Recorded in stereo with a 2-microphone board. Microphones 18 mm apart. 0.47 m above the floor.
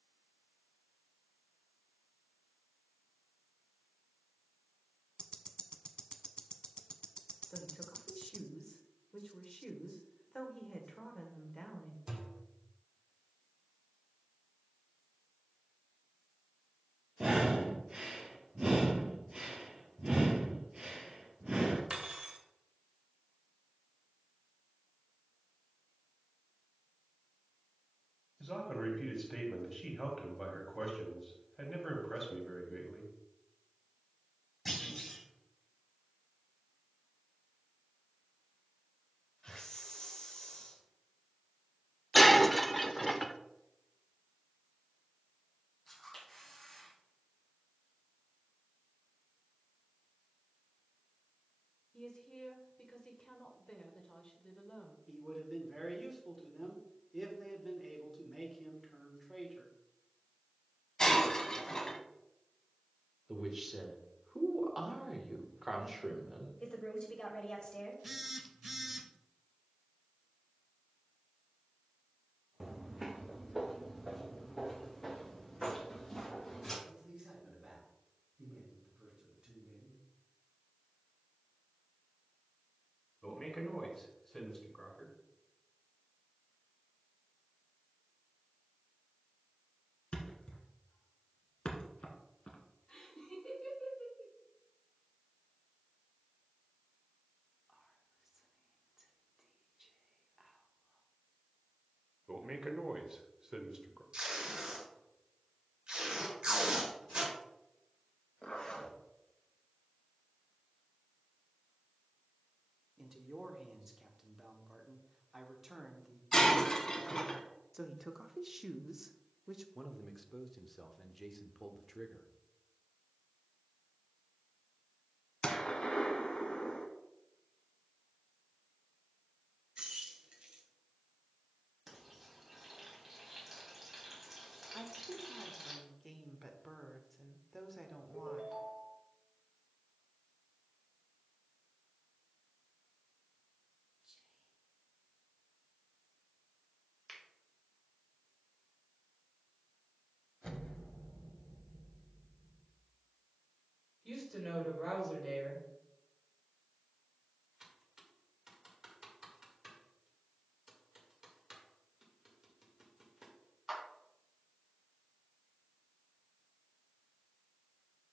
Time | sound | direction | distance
5.2 | ticking | 65° left (ahead or behind) | 0.8 m
7.5 | a woman speaking | 40° left (ahead or behind) | 1.5 m
12.1 | a thud | 45° right (ahead or behind) | 2.5 m
17.2 | breathing | 50° right (ahead or behind) | 2.5 m
21.9 | cutlery clinking | 50° right (ahead or behind) | 1.0 m
28.4 | a man speaking | 10° left (ahead or behind) | 2.5 m
34.6 | a clunk | 30° left (ahead or behind) | 4.5 m
39.4 | a hiss | 50° left (ahead or behind) | 1.4 m
42.1 | breaking glass | 10° left (ahead or behind) | 0.6 m
45.9 | a camera shutter | 15° left (ahead or behind) | 4.5 m
51.9 | a woman speaking | 55° left (ahead or behind) | 1.6 m
55.1 | a man speaking | 5° left (ahead or behind) | 1.5 m
61.0 | breaking glass | 35° left (ahead or behind) | 1.1 m
63.3 | a man speaking | 10° right (ahead or behind) | 1.6 m
66.6 | a woman speaking | 60° left (ahead or behind) | 2.5 m
68.0 | a phone buzzing | 10° right (ahead or behind) | 0.9 m
72.6 | footsteps | 35° right (ahead or behind) | 1.4 m
76.8 | a man speaking | 50° right (ahead or behind) | 4 m
83.2 | a man speaking | 30° left (ahead or behind) | 2.5 m
90.1 | a thud | 80° left | 1.8 m
92.9 | laughter | 60° left (ahead or behind) | 3 m
97.7 | whispering | 15° right (ahead or behind) | 1.4 m
102.3 | a man speaking | 35° right (ahead or behind) | 1.2 m
104.1 | tape being pulled | 65° right (ahead or behind) | 4.5 m
108.4 | a zipper | 75° left (ahead or behind) | 2 m
113.0 | a man speaking | 15° right (ahead or behind) | 1.2 m
116.3 | breaking glass | 35° left (ahead or behind) | 1.2 m
117.7 | a woman speaking | 10° right (ahead or behind) | 0.7 m
119.8 | a man speaking | 15° left (ahead or behind) | 0.9 m
125.4 | a gunshot | 85° left | 1.2 m
129.8 | keys jangling | 60° right (ahead or behind) | 1.6 m
131.9 | frying | 10° right (ahead or behind) | 3.5 m
134.7 | a woman speaking | 15° left (ahead or behind) | 1.2 m
138.1 | a ringtone | 85° right | 3 m
144.0 | whispering | 40° right (ahead or behind) | 2.5 m
147.1 | a finger snap | centre (ahead or behind) | 2 m
150.4 | an explosion | 55° left (ahead or behind) | 1.4 m
154.1 | a woman speaking | 10° left (ahead or behind) | 2.5 m
157.6 | typing on a keyboard | 25° right (ahead or behind) | 1.9 m
163.7 | a clap | 15° right (ahead or behind) | 3.5 m